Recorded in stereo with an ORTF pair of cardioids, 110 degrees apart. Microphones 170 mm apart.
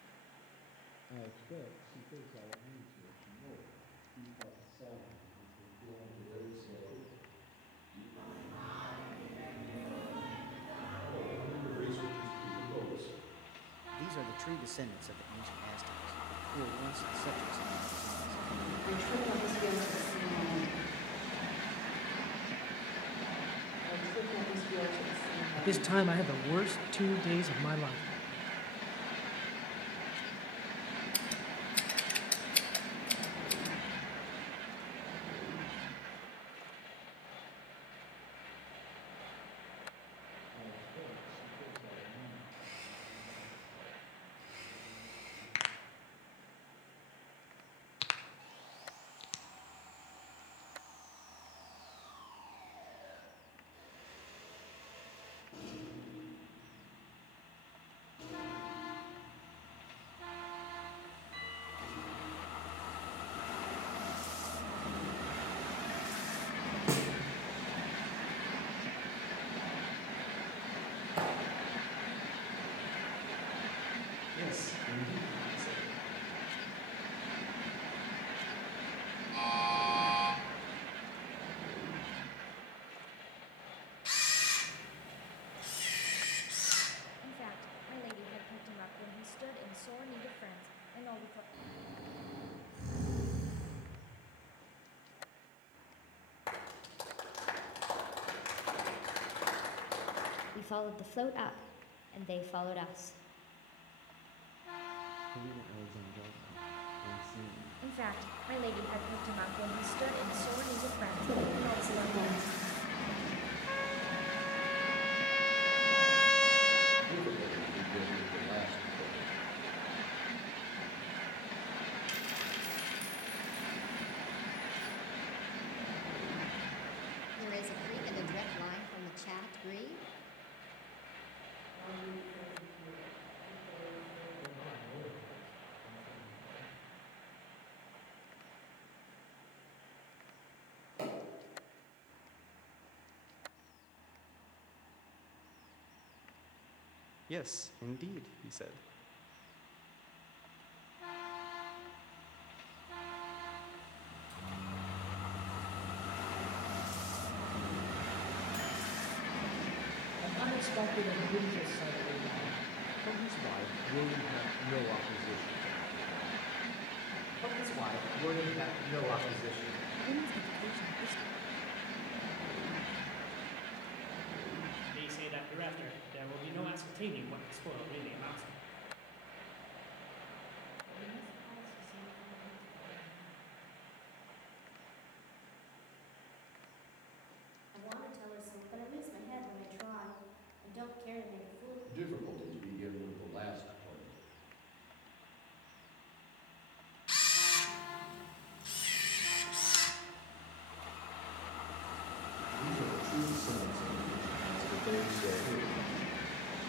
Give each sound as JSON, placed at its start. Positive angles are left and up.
{"t": 1.1, "sound": "a man speaking", "azimuth_deg": 55, "distance_m": 0.7}
{"t": 6.0, "sound": "a man speaking", "azimuth_deg": -55, "distance_m": 7.5}
{"t": 8.2, "sound": "singing", "azimuth_deg": -40, "distance_m": 2.5}
{"t": 11.0, "sound": "a man speaking", "azimuth_deg": -55, "distance_m": 7.0}
{"t": 13.9, "sound": "a man speaking", "azimuth_deg": -65, "distance_m": 0.6}
{"t": 18.8, "sound": "a woman speaking", "azimuth_deg": 40, "distance_m": 4.0}
{"t": 23.9, "sound": "a woman speaking", "azimuth_deg": 30, "distance_m": 5.0}
{"t": 25.6, "sound": "a man speaking", "azimuth_deg": 5, "distance_m": 0.6}
{"t": 31.1, "sound": "scissors", "azimuth_deg": 5, "distance_m": 0.6}
{"t": 40.5, "sound": "a man speaking", "azimuth_deg": -65, "distance_m": 2.5}
{"t": 42.5, "sound": "a blender", "azimuth_deg": -55, "distance_m": 8.5}
{"t": 45.5, "sound": "a pop", "azimuth_deg": 35, "distance_m": 0.8}
{"t": 48.4, "sound": "sawing", "azimuth_deg": -35, "distance_m": 5.5}
{"t": 53.7, "sound": "a blender", "azimuth_deg": -35, "distance_m": 4.0}
{"t": 55.5, "sound": "a rattle", "azimuth_deg": 30, "distance_m": 3.5}
{"t": 61.3, "sound": "a bell", "azimuth_deg": -60, "distance_m": 7.5}
{"t": 66.9, "sound": "a snare drum", "azimuth_deg": -15, "distance_m": 1.6}
{"t": 71.2, "sound": "a clap", "azimuth_deg": -30, "distance_m": 1.3}
{"t": 74.3, "sound": "a man speaking", "azimuth_deg": -55, "distance_m": 2.5}
{"t": 79.3, "sound": "a buzzer", "azimuth_deg": -60, "distance_m": 7.5}
{"t": 84.0, "sound": "a camera shutter", "azimuth_deg": 30, "distance_m": 3.0}
{"t": 87.2, "sound": "a woman speaking", "azimuth_deg": 50, "distance_m": 1.1}
{"t": 91.5, "sound": "snoring", "azimuth_deg": -55, "distance_m": 5.0}
{"t": 96.5, "sound": "a clap", "azimuth_deg": 30, "distance_m": 4.5}
{"t": 100.5, "sound": "a woman speaking", "azimuth_deg": 40, "distance_m": 1.1}
{"t": 105.3, "sound": "a man speaking", "azimuth_deg": -40, "distance_m": 0.7}
{"t": 107.8, "sound": "a woman speaking", "azimuth_deg": -70, "distance_m": 1.2}
{"t": 111.3, "sound": "a woman speaking", "azimuth_deg": -35, "distance_m": 4.0}
{"t": 113.7, "sound": "a trumpet", "azimuth_deg": 5, "distance_m": 1.1}
{"t": 117.0, "sound": "a man speaking", "azimuth_deg": -30, "distance_m": 2.5}
{"t": 122.1, "sound": "a dropped coin", "azimuth_deg": -50, "distance_m": 3.0}
{"t": 127.4, "sound": "a woman speaking", "azimuth_deg": 45, "distance_m": 1.3}
{"t": 131.7, "sound": "a woman speaking", "azimuth_deg": -55, "distance_m": 5.5}
{"t": 134.4, "sound": "a man speaking", "azimuth_deg": 45, "distance_m": 4.0}
{"t": 141.0, "sound": "a pop", "azimuth_deg": -60, "distance_m": 6.5}
{"t": 147.3, "sound": "a man speaking", "azimuth_deg": -5, "distance_m": 0.6}
{"t": 154.1, "sound": "a microwave", "azimuth_deg": -25, "distance_m": 5.0}
{"t": 160.2, "sound": "a man speaking", "azimuth_deg": -25, "distance_m": 2.5}
{"t": 163.1, "sound": "a man speaking", "azimuth_deg": 65, "distance_m": 0.8}
{"t": 167.4, "sound": "a man speaking", "azimuth_deg": 10, "distance_m": 3.5}
{"t": 170.0, "sound": "a woman speaking", "azimuth_deg": -60, "distance_m": 0.5}
{"t": 174.9, "sound": "a man speaking", "azimuth_deg": -40, "distance_m": 2.5}
{"t": 180.9, "sound": "a woman speaking", "azimuth_deg": -65, "distance_m": 3.5}
{"t": 187.7, "sound": "a woman speaking", "azimuth_deg": -45, "distance_m": 3.5}
{"t": 191.9, "sound": "a man speaking", "azimuth_deg": -60, "distance_m": 4.0}
{"t": 197.1, "sound": "a camera shutter", "azimuth_deg": 30, "distance_m": 1.3}
{"t": 202.5, "sound": "a man speaking", "azimuth_deg": -45, "distance_m": 3.5}
{"t": 204.6, "sound": "a man speaking", "azimuth_deg": 40, "distance_m": 1.8}